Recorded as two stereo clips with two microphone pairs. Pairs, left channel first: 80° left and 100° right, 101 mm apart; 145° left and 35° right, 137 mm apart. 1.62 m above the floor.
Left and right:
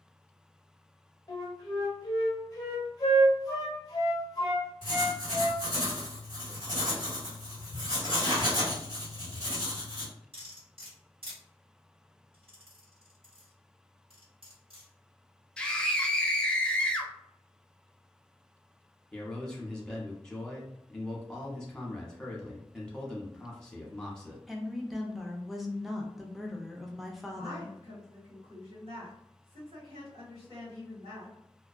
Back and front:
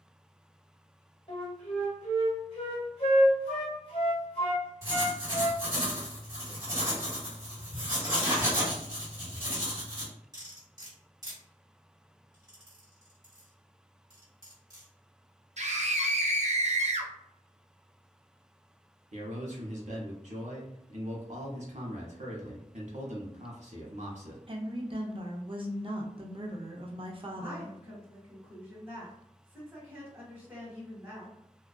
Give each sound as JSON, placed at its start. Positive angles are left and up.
{"t": 1.3, "sound": "a flute", "azimuth_deg": 120, "distance_m": 0.8}
{"t": 4.8, "sound": "writing", "azimuth_deg": -95, "distance_m": 1.9}
{"t": 10.3, "sound": "cutlery clinking", "azimuth_deg": -90, "distance_m": 1.6}
{"t": 15.6, "sound": "a scream", "azimuth_deg": 0, "distance_m": 0.5}
{"t": 19.1, "sound": "a man speaking", "azimuth_deg": -5, "distance_m": 0.8}
{"t": 24.5, "sound": "a woman speaking", "azimuth_deg": -10, "distance_m": 0.5}
{"t": 27.4, "sound": "a woman speaking", "azimuth_deg": -105, "distance_m": 1.4}